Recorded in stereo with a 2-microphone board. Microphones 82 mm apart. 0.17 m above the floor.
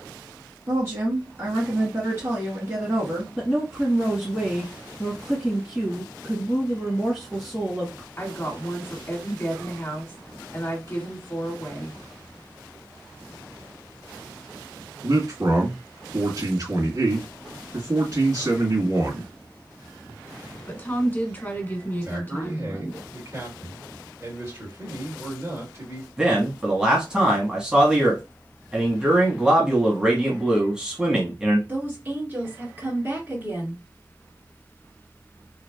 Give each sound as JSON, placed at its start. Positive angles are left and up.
{"t": 0.7, "sound": "a woman speaking", "side_deg": -35, "distance_m": 2.0}
{"t": 3.4, "sound": "a woman speaking", "side_deg": -5, "distance_m": 1.6}
{"t": 8.2, "sound": "a woman speaking", "side_deg": 30, "distance_m": 1.9}
{"t": 15.0, "sound": "a man speaking", "side_deg": -45, "distance_m": 2.0}
{"t": 20.7, "sound": "a woman speaking", "side_deg": 25, "distance_m": 1.4}
{"t": 22.0, "sound": "a man speaking", "side_deg": -25, "distance_m": 3.0}
{"t": 26.2, "sound": "a man speaking", "side_deg": -10, "distance_m": 1.0}
{"t": 31.7, "sound": "a woman speaking", "side_deg": -25, "distance_m": 2.5}